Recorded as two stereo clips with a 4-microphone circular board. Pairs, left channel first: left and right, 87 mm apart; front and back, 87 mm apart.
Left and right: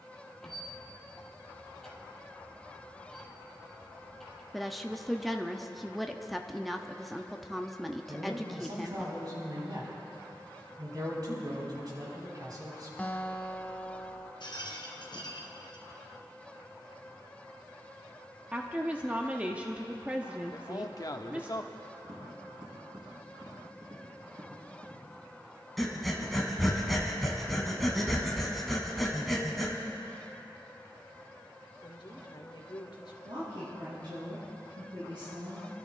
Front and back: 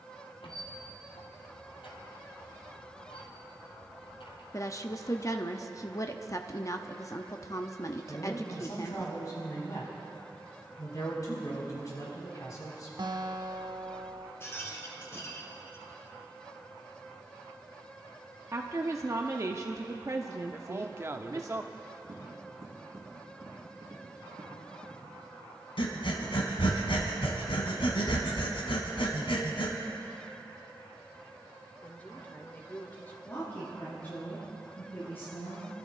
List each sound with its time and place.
0.4 s a squeak: 5° left, 3 m
4.5 s a woman speaking: straight ahead, 0.7 m
8.1 s a man speaking: 50° right, 6 m
13.0 s a guitar: 160° left, 0.8 m
14.4 s a rattle: 60° left, 2.5 m
18.5 s a woman speaking: 155° right, 0.8 m
20.5 s a man speaking: 125° left, 0.9 m
22.0 s tapping: 140° right, 5.5 m
25.8 s breathing: straight ahead, 2 m
31.8 s a woman speaking: 70° left, 2 m
33.2 s a woman speaking: 65° right, 7 m